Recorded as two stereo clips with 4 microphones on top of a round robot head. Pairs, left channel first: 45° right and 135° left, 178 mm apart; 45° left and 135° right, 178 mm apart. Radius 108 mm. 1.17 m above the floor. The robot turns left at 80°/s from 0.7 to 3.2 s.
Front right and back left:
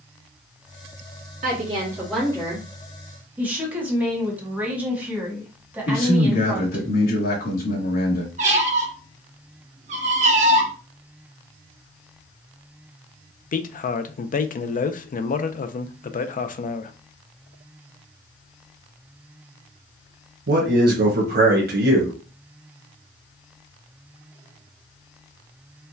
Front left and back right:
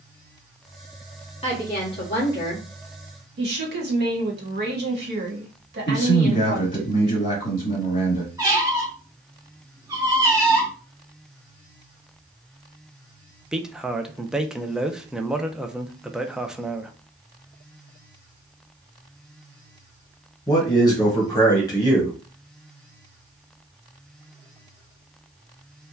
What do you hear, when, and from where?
1.4 s a woman speaking: 100° left, 1.6 m; by 2.6 s straight ahead, 1.6 m
3.4 s a woman speaking: 145° right, 1.4 m
5.9 s a man speaking: 10° right, 2.5 m
8.4 s a squeak: 160° left, 0.7 m
13.5 s a man speaking: 50° right, 0.5 m
20.5 s a man speaking: 115° left, 0.9 m